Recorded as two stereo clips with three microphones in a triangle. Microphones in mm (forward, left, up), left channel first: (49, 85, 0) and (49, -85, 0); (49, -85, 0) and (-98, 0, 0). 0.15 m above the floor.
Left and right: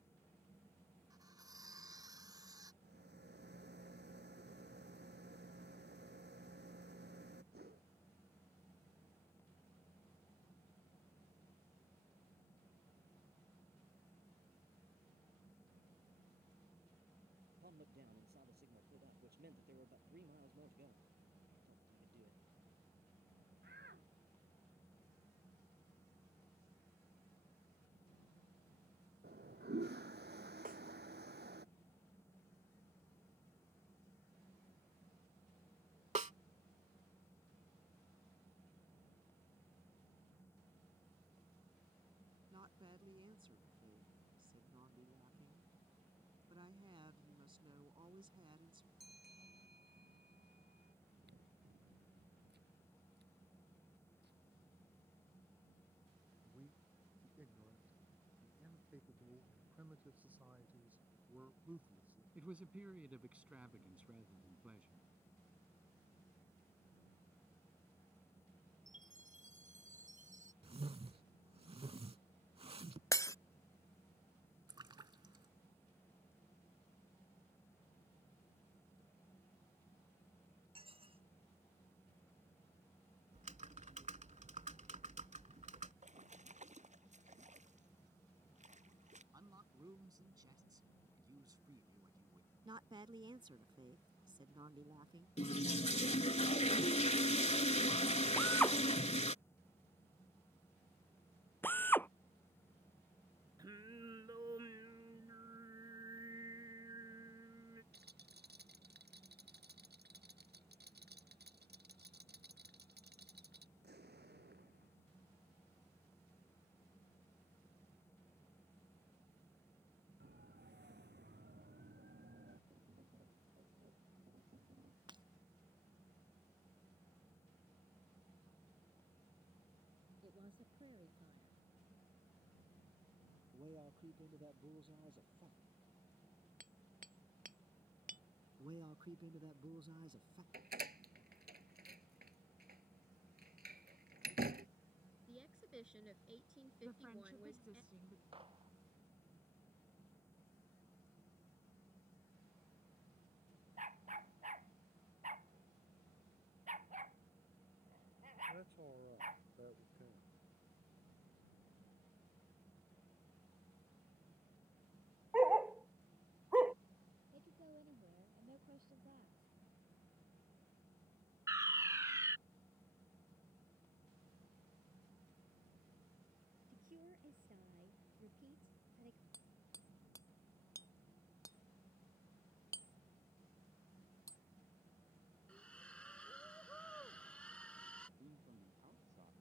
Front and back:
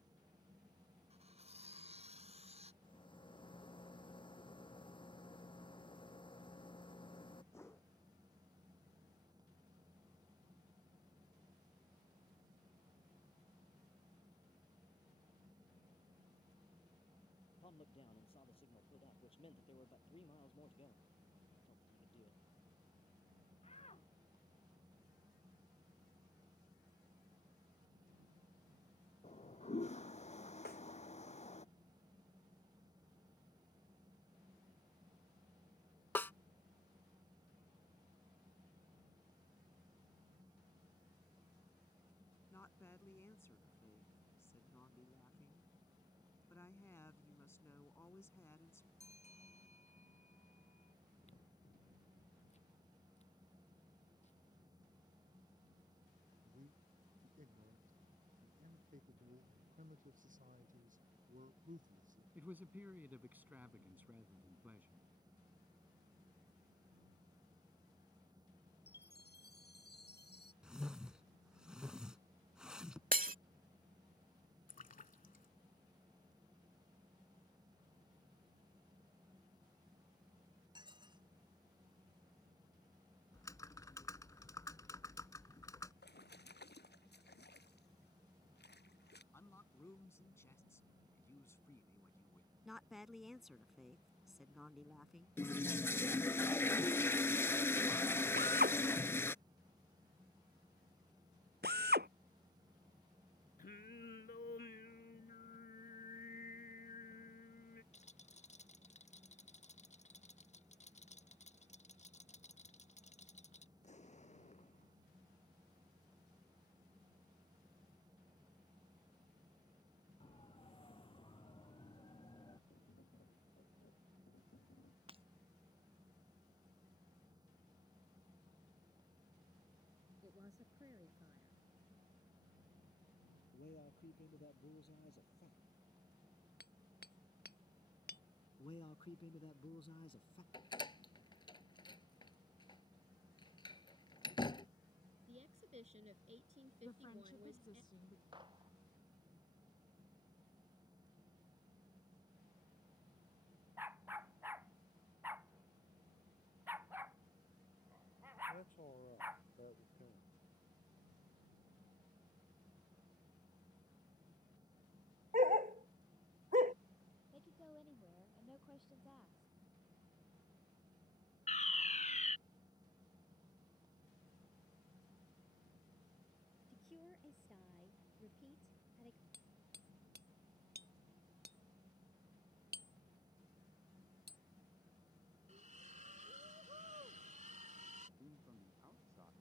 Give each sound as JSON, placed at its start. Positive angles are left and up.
{"t": 1.1, "sound": "cutlery clinking", "azimuth_deg": -160}
{"t": 2.8, "sound": "a rattle", "azimuth_deg": -90}
{"t": 7.5, "sound": "a whoosh", "azimuth_deg": -105}
{"t": 17.6, "sound": "a man speaking", "azimuth_deg": -85}
{"t": 23.6, "sound": "a shout", "azimuth_deg": -85}
{"t": 29.2, "sound": "a toilet flushing", "azimuth_deg": -80}
{"t": 30.6, "sound": "a snare drum", "azimuth_deg": -55}
{"t": 36.1, "sound": "a snare drum", "azimuth_deg": -105}
{"t": 42.5, "sound": "a woman speaking", "azimuth_deg": -90}
{"t": 49.0, "sound": "a bell", "azimuth_deg": -75}
{"t": 51.0, "sound": "chewing", "azimuth_deg": -80}
{"t": 56.4, "sound": "a man speaking", "azimuth_deg": -170}
{"t": 62.4, "sound": "a man speaking", "azimuth_deg": -155}
{"t": 68.9, "sound": "a chime", "azimuth_deg": -45}
{"t": 70.6, "sound": "a whoosh", "azimuth_deg": -125}
{"t": 73.1, "sound": "breaking glass", "azimuth_deg": 155}
{"t": 74.7, "sound": "a splash", "azimuth_deg": -30}
{"t": 80.8, "sound": "dishes clattering", "azimuth_deg": -145}
{"t": 83.3, "sound": "typing on a keyboard", "azimuth_deg": -90}
{"t": 86.0, "sound": "a splash", "azimuth_deg": -45}
{"t": 89.3, "sound": "a man speaking", "azimuth_deg": -75}
{"t": 92.7, "sound": "a woman speaking", "azimuth_deg": -125}
{"t": 95.4, "sound": "a toilet flushing", "azimuth_deg": 45}
{"t": 98.3, "sound": "a drill", "azimuth_deg": 170}
{"t": 103.6, "sound": "singing", "azimuth_deg": -25}
{"t": 107.9, "sound": "a rattle", "azimuth_deg": -75}
{"t": 113.8, "sound": "an explosion", "azimuth_deg": -75}
{"t": 120.2, "sound": "a siren", "azimuth_deg": -85}
{"t": 122.7, "sound": "tapping", "azimuth_deg": -40}
{"t": 125.1, "sound": "breaking glass", "azimuth_deg": -150}
{"t": 130.2, "sound": "a woman speaking", "azimuth_deg": -145}
{"t": 133.5, "sound": "a man speaking", "azimuth_deg": -30}
{"t": 136.6, "sound": "hammering", "azimuth_deg": -55}
{"t": 138.6, "sound": "a man speaking", "azimuth_deg": -55}
{"t": 140.5, "sound": "a door slam", "azimuth_deg": -90}
{"t": 145.3, "sound": "a woman speaking", "azimuth_deg": -175}
{"t": 146.8, "sound": "a woman speaking", "azimuth_deg": -15}
{"t": 148.3, "sound": "a gunshot", "azimuth_deg": -150}
{"t": 153.8, "sound": "a dog barking", "azimuth_deg": -130}
{"t": 158.5, "sound": "a man speaking", "azimuth_deg": -70}
{"t": 165.3, "sound": "a dog barking", "azimuth_deg": -170}
{"t": 167.3, "sound": "a woman speaking", "azimuth_deg": -120}
{"t": 171.5, "sound": "a fire alarm", "azimuth_deg": -25}
{"t": 176.7, "sound": "a woman speaking", "azimuth_deg": -120}
{"t": 179.3, "sound": "hammering", "azimuth_deg": 160}
{"t": 185.5, "sound": "a splash", "azimuth_deg": 170}
{"t": 188.2, "sound": "a man speaking", "azimuth_deg": -135}